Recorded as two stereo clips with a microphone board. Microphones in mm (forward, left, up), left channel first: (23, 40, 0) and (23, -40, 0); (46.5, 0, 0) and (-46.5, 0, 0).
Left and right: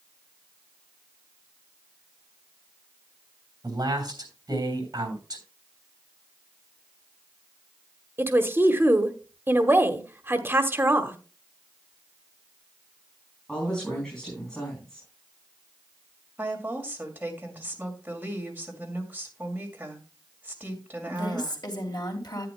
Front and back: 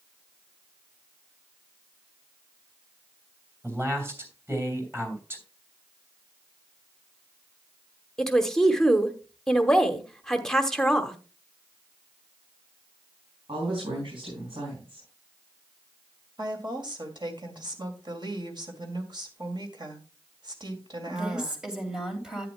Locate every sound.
3.6 s a man speaking: 115° right, 3 m
8.2 s a woman speaking: 80° right, 1.1 m
13.5 s a woman speaking: 170° left, 4.5 m
16.4 s a woman speaking: 155° right, 2.5 m
21.1 s a woman speaking: 100° left, 2.5 m